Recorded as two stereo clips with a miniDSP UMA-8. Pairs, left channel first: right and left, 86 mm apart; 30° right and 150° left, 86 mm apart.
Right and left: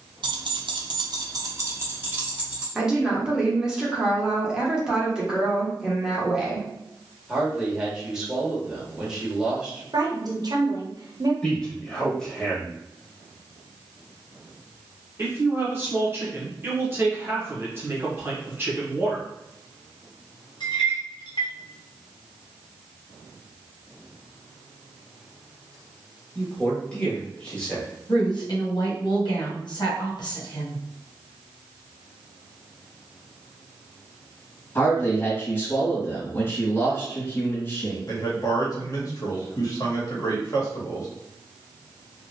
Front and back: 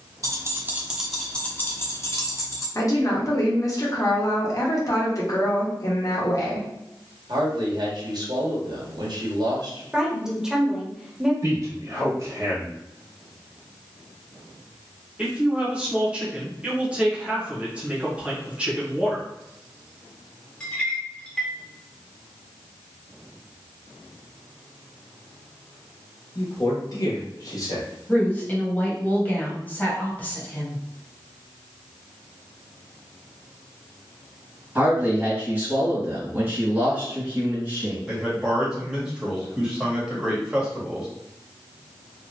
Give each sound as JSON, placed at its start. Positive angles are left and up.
{"t": 0.2, "sound": "keys jangling", "azimuth_deg": 105, "distance_m": 0.6}
{"t": 2.8, "sound": "a woman speaking", "azimuth_deg": 10, "distance_m": 1.1}
{"t": 7.3, "sound": "a man speaking", "azimuth_deg": 170, "distance_m": 1.2}
{"t": 9.9, "sound": "a woman speaking", "azimuth_deg": 70, "distance_m": 0.8}
{"t": 11.4, "sound": "a man speaking", "azimuth_deg": -165, "distance_m": 1.5}
{"t": 15.2, "sound": "a man speaking", "azimuth_deg": 95, "distance_m": 1.0}
{"t": 20.6, "sound": "a clink", "azimuth_deg": -110, "distance_m": 0.9}
{"t": 26.4, "sound": "a man speaking", "azimuth_deg": -20, "distance_m": 1.3}
{"t": 28.1, "sound": "a woman speaking", "azimuth_deg": -95, "distance_m": 1.1}
{"t": 34.8, "sound": "a man speaking", "azimuth_deg": -145, "distance_m": 1.8}
{"t": 38.1, "sound": "a man speaking", "azimuth_deg": -130, "distance_m": 1.2}